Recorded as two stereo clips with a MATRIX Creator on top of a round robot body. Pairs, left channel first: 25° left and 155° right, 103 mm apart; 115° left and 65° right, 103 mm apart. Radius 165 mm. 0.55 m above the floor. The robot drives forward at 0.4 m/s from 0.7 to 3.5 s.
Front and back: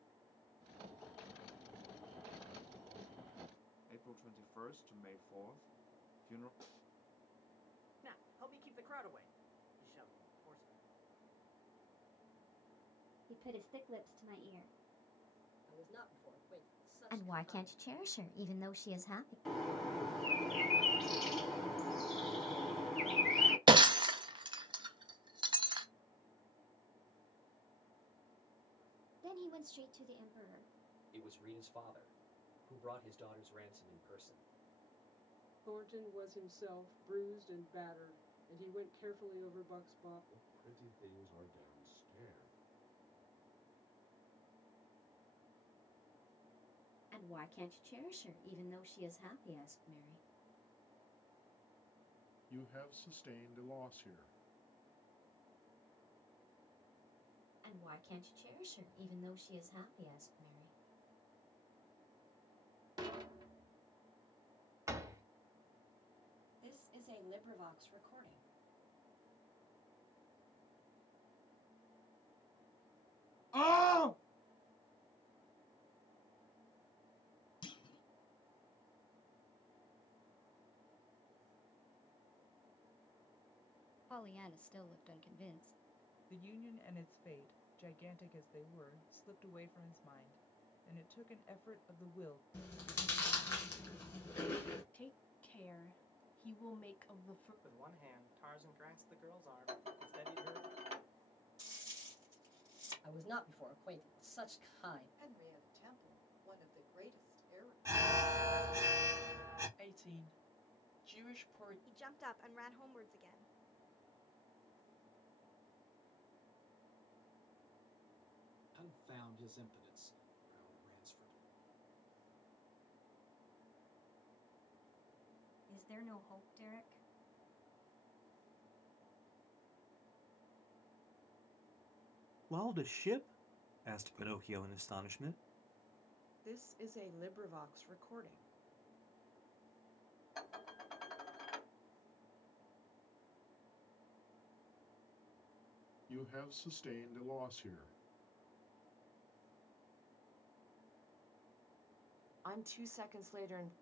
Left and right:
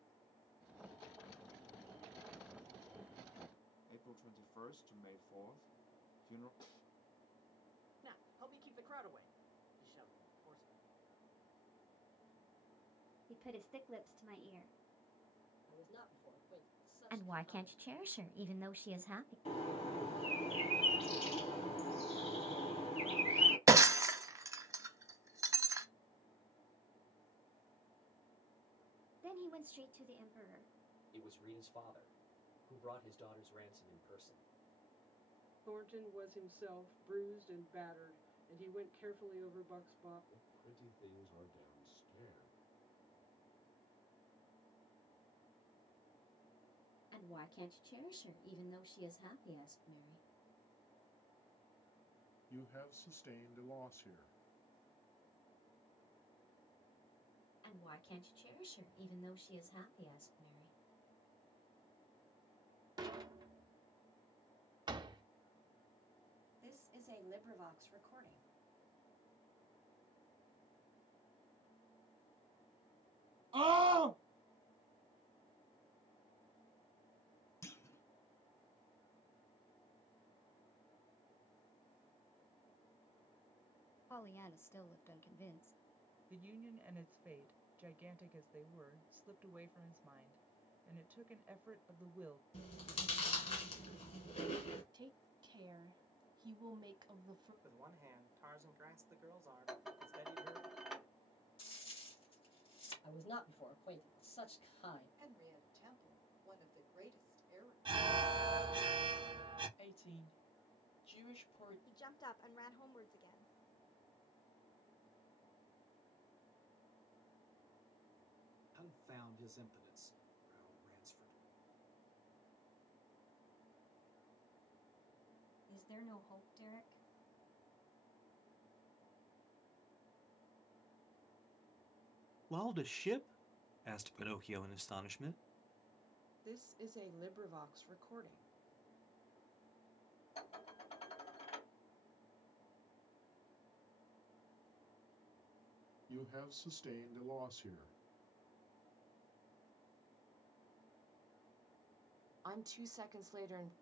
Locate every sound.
3.9 s a man speaking: 90° left, 1.1 m
6.6 s a snare drum: 150° left, 1.9 m
8.0 s a man speaking: 100° right, 0.9 m
13.3 s a woman speaking: 145° right, 0.9 m
15.7 s a man speaking: 100° left, 1.9 m
17.1 s a woman speaking: 10° right, 0.7 m
19.4 s a bird: 110° left, 1.9 m
23.7 s breaking glass: 125° right, 0.6 m
29.2 s a woman speaking: 135° right, 1.1 m
31.1 s a man speaking: 145° left, 1.6 m
35.7 s a woman speaking: 130° right, 1.4 m
40.3 s a man speaking: 140° left, 2.5 m
47.1 s a woman speaking: 90° left, 1.6 m
52.5 s a man speaking: 80° left, 0.9 m
57.6 s a woman speaking: 150° left, 2.5 m
63.0 s dishes clattering: 110° right, 0.8 m
64.9 s a door slam: 100° right, 0.8 m
66.6 s a woman speaking: 130° right, 1.6 m
73.5 s a scream: 55° right, 1.1 m
77.6 s a clunk: 55° left, 0.5 m
84.1 s a woman speaking: 85° left, 0.8 m
86.3 s a woman speaking: 20° right, 0.6 m
92.5 s chewing: 90° left, 1.1 m
94.9 s a woman speaking: 50° right, 0.9 m
97.6 s a man speaking: 95° right, 1.1 m
99.7 s dishes clattering: 155° right, 1.0 m
101.6 s a dropped coin: 150° left, 1.7 m
103.0 s a man speaking: 110° left, 1.3 m
105.2 s a woman speaking: 115° right, 1.5 m
107.8 s an alarm: 100° right, 0.8 m
109.8 s a woman speaking: 110° left, 1.3 m
111.9 s a woman speaking: 110° left, 0.7 m
118.7 s a man speaking: 125° right, 1.6 m
125.7 s a woman speaking: 90° left, 1.0 m
132.5 s a man speaking: 160° right, 0.6 m
136.4 s a woman speaking: 100° right, 0.8 m
140.3 s dishes clattering: 115° left, 1.5 m
146.1 s a man speaking: 50° right, 1.0 m
152.4 s a woman speaking: 100° right, 0.8 m